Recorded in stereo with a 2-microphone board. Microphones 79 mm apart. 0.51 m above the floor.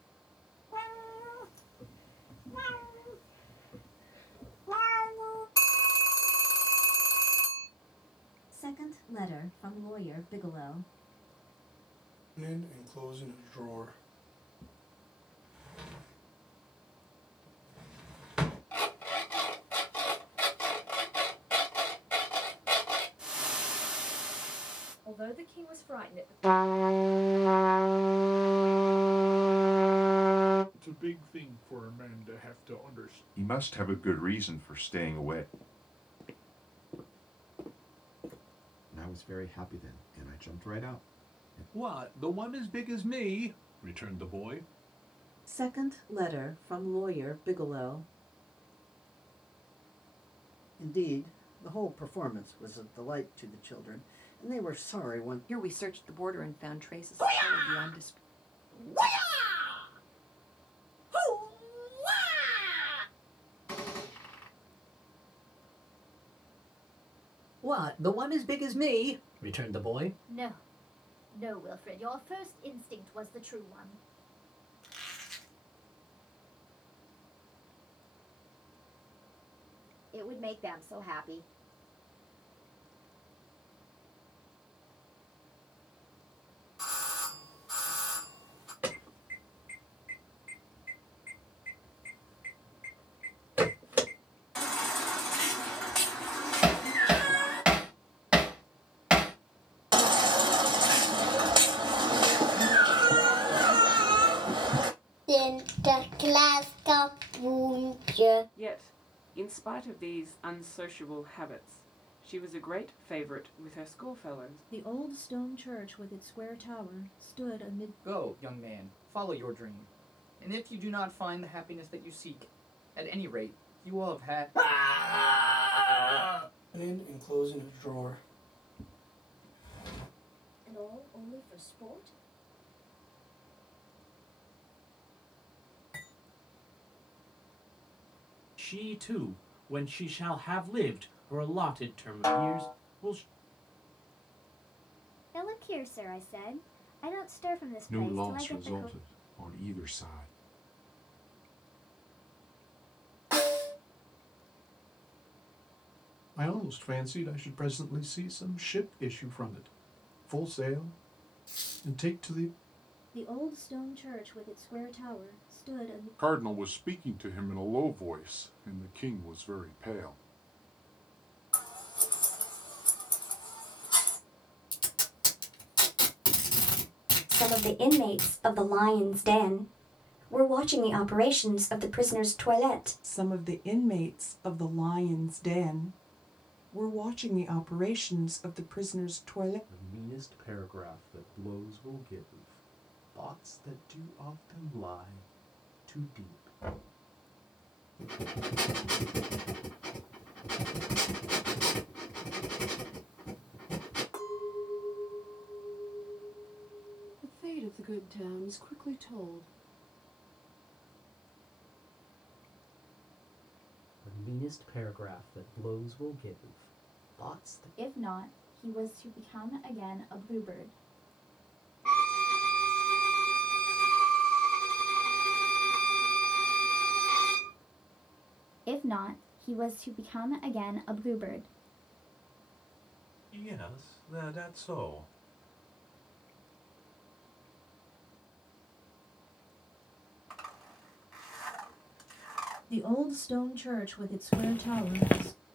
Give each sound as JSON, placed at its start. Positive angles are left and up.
{"t": 0.7, "sound": "a cat meowing", "side_deg": 40, "distance_m": 1.6}
{"t": 5.6, "sound": "a phone ringing", "side_deg": 45, "distance_m": 0.8}
{"t": 8.5, "sound": "a woman speaking", "side_deg": 35, "distance_m": 1.2}
{"t": 12.4, "sound": "a drawer", "side_deg": -5, "distance_m": 1.0}
{"t": 18.7, "sound": "an alarm clock", "side_deg": 20, "distance_m": 1.8}
{"t": 23.2, "sound": "frying", "side_deg": -10, "distance_m": 0.9}
{"t": 25.1, "sound": "a man speaking", "side_deg": -20, "distance_m": 1.2}
{"t": 26.4, "sound": "a trumpet", "side_deg": 0, "distance_m": 0.5}
{"t": 30.7, "sound": "a man speaking", "side_deg": -5, "distance_m": 1.2}
{"t": 33.4, "sound": "a man speaking", "side_deg": 25, "distance_m": 0.9}
{"t": 35.5, "sound": "footsteps", "side_deg": 35, "distance_m": 0.5}
{"t": 38.9, "sound": "a man speaking", "side_deg": 15, "distance_m": 2.5}
{"t": 41.7, "sound": "a man speaking", "side_deg": -15, "distance_m": 0.7}
{"t": 45.5, "sound": "a woman speaking", "side_deg": -35, "distance_m": 0.8}
{"t": 50.8, "sound": "a man speaking", "side_deg": 30, "distance_m": 0.8}
{"t": 55.5, "sound": "a woman speaking", "side_deg": 15, "distance_m": 0.8}
{"t": 57.2, "sound": "a shout", "side_deg": -25, "distance_m": 1.9}
{"t": 63.7, "sound": "a gunshot", "side_deg": 20, "distance_m": 1.9}
{"t": 67.6, "sound": "a man speaking", "side_deg": -45, "distance_m": 1.0}
{"t": 70.3, "sound": "a woman speaking", "side_deg": -15, "distance_m": 1.2}
{"t": 74.8, "sound": "a squeak", "side_deg": 5, "distance_m": 0.8}
{"t": 80.1, "sound": "a woman speaking", "side_deg": -30, "distance_m": 0.7}
{"t": 86.8, "sound": "a doorbell", "side_deg": -5, "distance_m": 2.0}
{"t": 88.8, "sound": "an alarm", "side_deg": -25, "distance_m": 1.4}
{"t": 94.5, "sound": "a baby crying", "side_deg": 5, "distance_m": 1.9}
{"t": 96.6, "sound": "hammering", "side_deg": -10, "distance_m": 0.9}
{"t": 99.9, "sound": "a baby crying", "side_deg": -75, "distance_m": 0.6}
{"t": 105.3, "sound": "singing", "side_deg": -60, "distance_m": 0.7}
{"t": 108.6, "sound": "a woman speaking", "side_deg": 10, "distance_m": 0.9}
{"t": 114.7, "sound": "a woman speaking", "side_deg": 20, "distance_m": 0.8}
{"t": 118.0, "sound": "a man speaking", "side_deg": -35, "distance_m": 0.8}
{"t": 124.5, "sound": "a scream", "side_deg": 45, "distance_m": 1.2}
{"t": 126.7, "sound": "a drawer", "side_deg": 70, "distance_m": 1.1}
{"t": 130.7, "sound": "a woman speaking", "side_deg": 0, "distance_m": 1.9}
{"t": 135.9, "sound": "cutlery clinking", "side_deg": 15, "distance_m": 2.0}
{"t": 138.6, "sound": "a man speaking", "side_deg": 0, "distance_m": 1.5}
{"t": 142.2, "sound": "a snare drum", "side_deg": 40, "distance_m": 1.7}
{"t": 145.3, "sound": "a woman speaking", "side_deg": 30, "distance_m": 0.8}
{"t": 147.9, "sound": "a man speaking", "side_deg": 10, "distance_m": 2.0}
{"t": 153.3, "sound": "a snare drum", "side_deg": -25, "distance_m": 1.9}
{"t": 156.4, "sound": "a man speaking", "side_deg": 5, "distance_m": 1.5}
{"t": 161.5, "sound": "a squeak", "side_deg": 80, "distance_m": 1.1}
{"t": 163.1, "sound": "a woman speaking", "side_deg": 15, "distance_m": 1.1}
{"t": 166.2, "sound": "a man speaking", "side_deg": -20, "distance_m": 0.7}
{"t": 171.5, "sound": "scissors", "side_deg": 75, "distance_m": 1.5}
{"t": 174.7, "sound": "tape being pulled", "side_deg": 70, "distance_m": 1.4}
{"t": 177.3, "sound": "a woman speaking", "side_deg": -10, "distance_m": 1.8}
{"t": 183.0, "sound": "a woman speaking", "side_deg": 0, "distance_m": 1.3}
{"t": 189.7, "sound": "a woman speaking", "side_deg": -40, "distance_m": 1.6}
{"t": 196.6, "sound": "knocking", "side_deg": 25, "distance_m": 1.8}
{"t": 198.0, "sound": "breathing", "side_deg": 10, "distance_m": 2.0}
{"t": 204.1, "sound": "a clink", "side_deg": 50, "distance_m": 1.1}
{"t": 207.2, "sound": "a woman speaking", "side_deg": -20, "distance_m": 1.9}
{"t": 214.0, "sound": "a woman speaking", "side_deg": 45, "distance_m": 1.7}
{"t": 217.8, "sound": "a woman speaking", "side_deg": -10, "distance_m": 1.4}
{"t": 221.8, "sound": "a violin", "side_deg": 15, "distance_m": 1.3}
{"t": 228.7, "sound": "a woman speaking", "side_deg": -20, "distance_m": 0.8}
{"t": 233.3, "sound": "a man speaking", "side_deg": 15, "distance_m": 2.0}
{"t": 240.3, "sound": "a zipper", "side_deg": 0, "distance_m": 1.9}
{"t": 242.7, "sound": "a woman speaking", "side_deg": 25, "distance_m": 1.2}
{"t": 244.3, "sound": "footsteps", "side_deg": 20, "distance_m": 0.6}